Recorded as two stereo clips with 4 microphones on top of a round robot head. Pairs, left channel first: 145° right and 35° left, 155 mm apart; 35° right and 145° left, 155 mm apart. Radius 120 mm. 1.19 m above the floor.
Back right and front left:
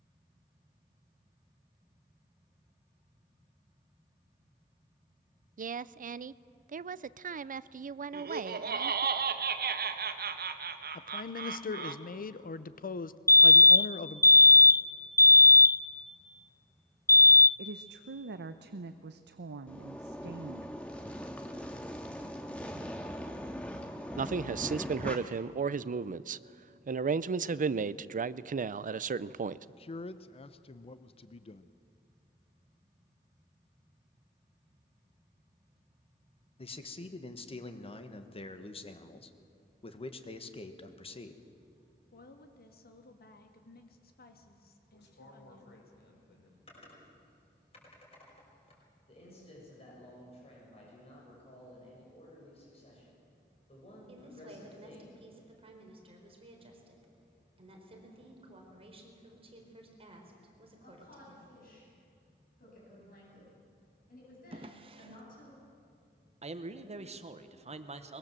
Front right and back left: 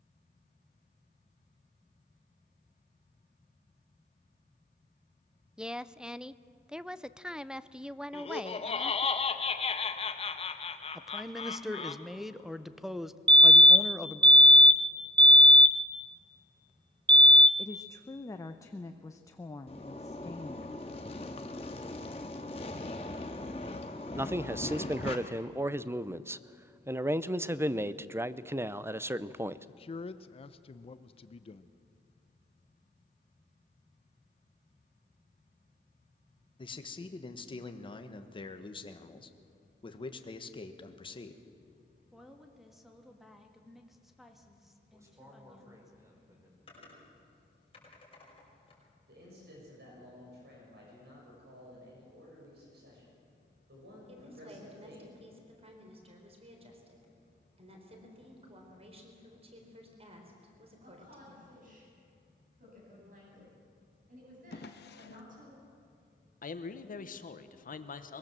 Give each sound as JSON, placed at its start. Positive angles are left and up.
{"t": 5.6, "sound": "a woman speaking", "azimuth_deg": 60, "distance_m": 0.5}
{"t": 8.1, "sound": "laughter", "azimuth_deg": 20, "distance_m": 1.6}
{"t": 10.9, "sound": "a man speaking", "azimuth_deg": -125, "distance_m": 0.9}
{"t": 13.3, "sound": "a fire alarm", "azimuth_deg": 165, "distance_m": 1.2}
{"t": 17.6, "sound": "a woman speaking", "azimuth_deg": 35, "distance_m": 0.7}
{"t": 19.7, "sound": "a zipper", "azimuth_deg": -70, "distance_m": 0.7}
{"t": 24.2, "sound": "a man speaking", "azimuth_deg": 70, "distance_m": 0.6}
{"t": 29.7, "sound": "a man speaking", "azimuth_deg": -90, "distance_m": 0.6}
{"t": 36.6, "sound": "a man speaking", "azimuth_deg": -90, "distance_m": 1.4}
{"t": 42.1, "sound": "a woman speaking", "azimuth_deg": -125, "distance_m": 2.5}
{"t": 44.9, "sound": "a man speaking", "azimuth_deg": -140, "distance_m": 5.0}
{"t": 46.7, "sound": "typing on a keyboard", "azimuth_deg": -90, "distance_m": 6.0}
{"t": 49.1, "sound": "a man speaking", "azimuth_deg": 160, "distance_m": 7.0}
{"t": 54.1, "sound": "a woman speaking", "azimuth_deg": 90, "distance_m": 4.0}
{"t": 60.8, "sound": "a woman speaking", "azimuth_deg": -175, "distance_m": 9.5}
{"t": 64.5, "sound": "a drawer", "azimuth_deg": -20, "distance_m": 0.5}
{"t": 66.4, "sound": "a man speaking", "azimuth_deg": -10, "distance_m": 1.2}